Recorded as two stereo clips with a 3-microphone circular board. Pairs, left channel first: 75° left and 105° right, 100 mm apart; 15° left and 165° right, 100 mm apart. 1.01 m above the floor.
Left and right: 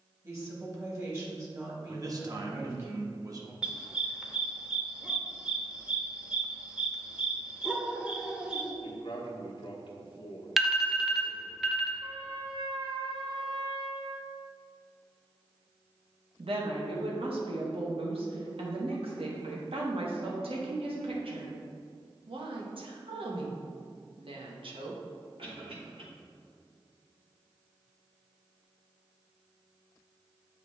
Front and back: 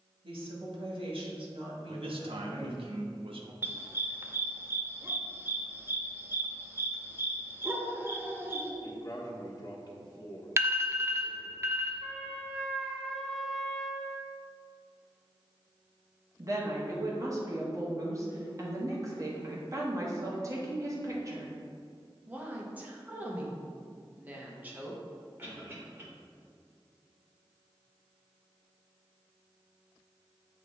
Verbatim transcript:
These simple privations not By being this time, the justified. king was home. It gradually dropped to the floor. Then I knew it must be a bull moose, and the next thing I found myself taking his picture. "Why, Tommy!" Nan choked.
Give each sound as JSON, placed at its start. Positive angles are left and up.
{"t": 0.2, "sound": "a woman speaking", "azimuth_deg": -160, "distance_m": 1.8}
{"t": 1.9, "sound": "a man speaking", "azimuth_deg": -155, "distance_m": 1.0}
{"t": 3.6, "sound": "a dog barking", "azimuth_deg": -170, "distance_m": 0.7}
{"t": 8.8, "sound": "a man speaking", "azimuth_deg": 55, "distance_m": 1.1}
{"t": 10.6, "sound": "an alarm", "azimuth_deg": 170, "distance_m": 0.8}
{"t": 12.0, "sound": "a trumpet", "azimuth_deg": -75, "distance_m": 0.8}
{"t": 16.4, "sound": "a woman speaking", "azimuth_deg": -110, "distance_m": 1.2}
{"t": 22.3, "sound": "a woman speaking", "azimuth_deg": -95, "distance_m": 1.1}
{"t": 25.4, "sound": "a cough", "azimuth_deg": -100, "distance_m": 2.0}